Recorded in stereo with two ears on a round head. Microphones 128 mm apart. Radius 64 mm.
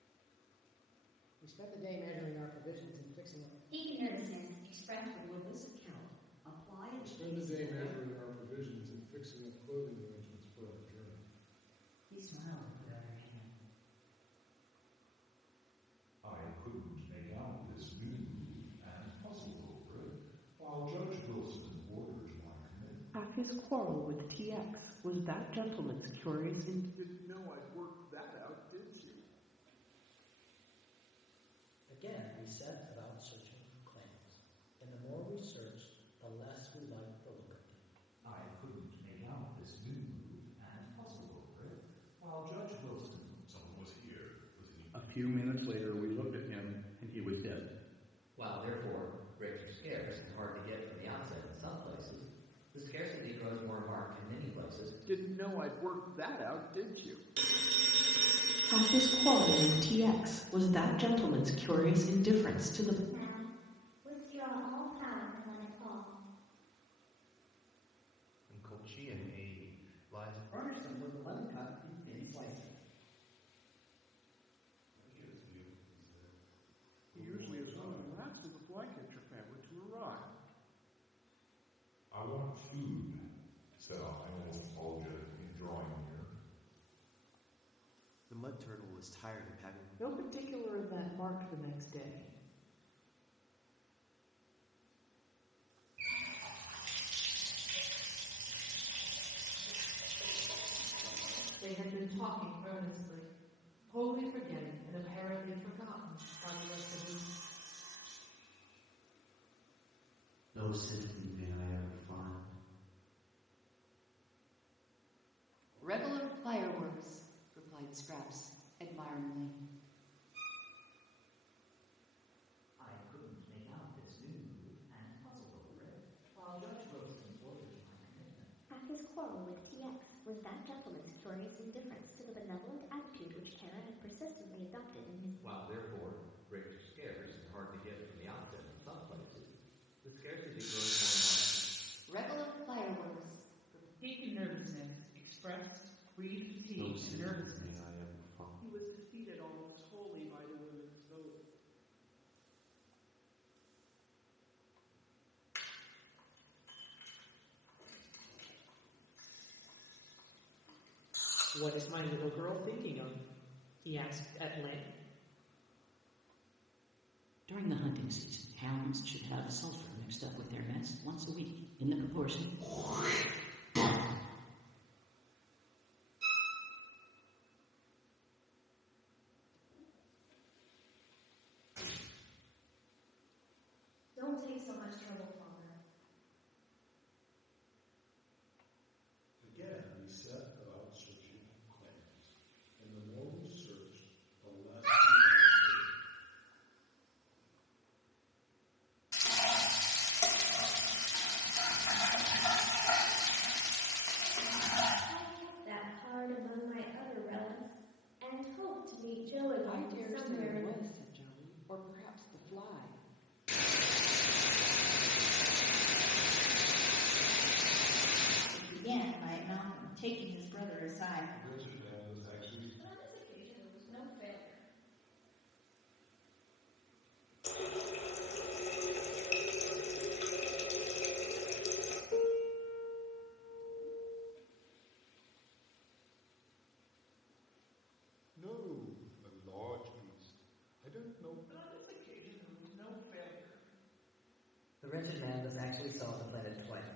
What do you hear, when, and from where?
1.4 s a man speaking: 30° left (ahead or behind), 1.2 m
3.7 s a woman speaking: 65° right (ahead or behind), 2.5 m
5.1 s a man speaking: 5° right (ahead or behind), 1.6 m
7.0 s a man speaking: centre (ahead or behind), 2.5 m
12.1 s a man speaking: 70° right (ahead or behind), 3.5 m
16.2 s a man speaking: 60° right (ahead or behind), 2.5 m
23.1 s a woman speaking: 15° right (ahead or behind), 0.7 m
27.0 s a woman speaking: 20° right (ahead or behind), 1.0 m
31.9 s a man speaking: 40° left (ahead or behind), 1.4 m
38.2 s a man speaking: 65° right (ahead or behind), 3.5 m
43.5 s a man speaking: 40° left (ahead or behind), 2 m
44.9 s a man speaking: 15° right (ahead or behind), 0.9 m
48.4 s a man speaking: 60° right (ahead or behind), 1.7 m
55.1 s a woman speaking: 10° right (ahead or behind), 0.7 m
57.4 s a phone ringing: 60° right (ahead or behind), 1.2 m
58.7 s a woman speaking: centre (ahead or behind), 1.4 m
63.1 s a woman speaking: 35° right (ahead or behind), 1.6 m
68.5 s a man speaking: 10° left (ahead or behind), 1.6 m
70.5 s a man speaking: 20° left (ahead or behind), 3.5 m
75.0 s a man speaking: 60° right (ahead or behind), 3.5 m
77.2 s a man speaking: 15° right (ahead or behind), 0.9 m
82.1 s a man speaking: 65° left (ahead or behind), 1.7 m
88.3 s a man speaking: 5° left (ahead or behind), 0.6 m
90.0 s a woman speaking: 15° left (ahead or behind), 1.1 m
96.0 s a running tap: 55° right (ahead or behind), 1.3 m
101.6 s a woman speaking: 20° right (ahead or behind), 1.7 m
106.2 s sawing: 30° right (ahead or behind), 1.2 m
110.5 s a man speaking: 65° right (ahead or behind), 3.5 m
115.8 s a woman speaking: 5° right (ahead or behind), 1.1 m
120.3 s a violin: 70° right (ahead or behind), 2.5 m
122.8 s a man speaking: 10° right (ahead or behind), 3.5 m
128.7 s a woman speaking: 15° left (ahead or behind), 1.0 m
135.4 s a man speaking: 15° right (ahead or behind), 2.5 m
140.6 s a hiss: 5° left (ahead or behind), 0.9 m
142.1 s a woman speaking: 30° left (ahead or behind), 1.3 m
144.0 s a woman speaking: 15° right (ahead or behind), 1.9 m
146.8 s a man speaking: 40° right (ahead or behind), 0.9 m
148.6 s a woman speaking: 15° right (ahead or behind), 1.3 m
155.6 s laughter: 20° left (ahead or behind), 1.3 m
161.5 s a woman speaking: 25° left (ahead or behind), 1.0 m
167.5 s a man speaking: 45° right (ahead or behind), 1.0 m
172.6 s throat clearing: centre (ahead or behind), 3 m
176.2 s a violin: 55° right (ahead or behind), 1.6 m
181.8 s tearing paper: 20° right (ahead or behind), 2 m
184.2 s a woman speaking: 40° left (ahead or behind), 2.5 m
189.4 s a man speaking: 55° left (ahead or behind), 3.5 m
194.8 s a baby crying: 85° right, 3 m
199.1 s frying: 25° left (ahead or behind), 1.2 m
205.1 s a woman speaking: 65° right (ahead or behind), 1.7 m
209.7 s a woman speaking: 35° left (ahead or behind), 0.8 m
213.5 s a hiss: 65° left (ahead or behind), 1.3 m
218.5 s a woman speaking: 45° left (ahead or behind), 1.6 m
221.3 s a man speaking: 40° right (ahead or behind), 4 m
222.8 s a woman speaking: 35° left (ahead or behind), 2.5 m
227.4 s a running tap: 45° left (ahead or behind), 0.8 m
232.1 s a piano: 65° left (ahead or behind), 0.7 m
238.4 s a man speaking: 10° right (ahead or behind), 1.1 m
241.5 s a woman speaking: 20° left (ahead or behind), 2.5 m
244.8 s a man speaking: 15° left (ahead or behind), 1.6 m